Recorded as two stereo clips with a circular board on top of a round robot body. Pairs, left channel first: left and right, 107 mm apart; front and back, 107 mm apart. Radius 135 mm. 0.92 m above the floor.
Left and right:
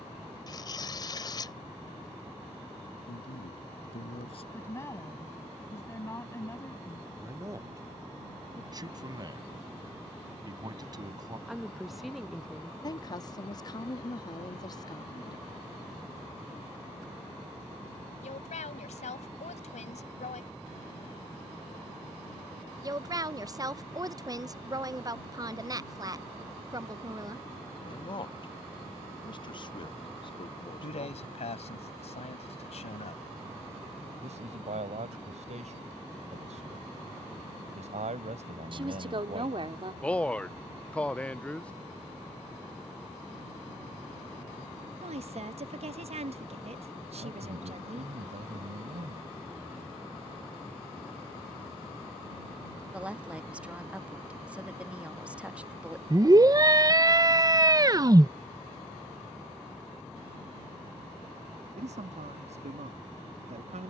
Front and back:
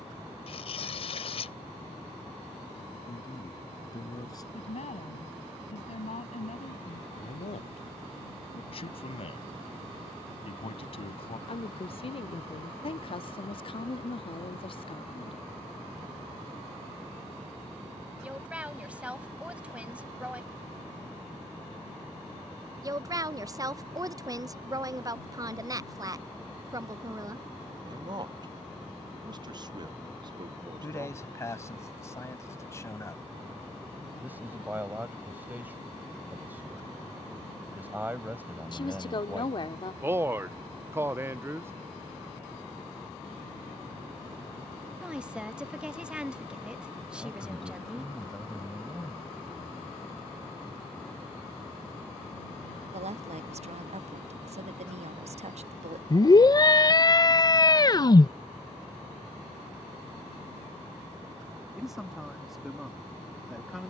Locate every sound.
0.5 s tearing paper: 35° left
3.1 s a man speaking: 55° left
4.5 s a woman speaking: 25° left
7.2 s a man speaking: 25° right
8.7 s a man speaking: 35° right
11.5 s a woman speaking: straight ahead
12.8 s a woman speaking: 35° left
18.2 s a woman speaking: 100° left
22.8 s a woman speaking: 135° right
27.8 s a man speaking: 130° left
30.8 s a man speaking: 65° left
34.2 s a man speaking: 105° right
38.7 s a woman speaking: 45° right
40.0 s a man speaking: 155° left
45.0 s a woman speaking: 100° right
47.2 s a man speaking: 85° right
52.9 s a woman speaking: 170° right
56.1 s a scream: 45° right
61.8 s a man speaking: 95° right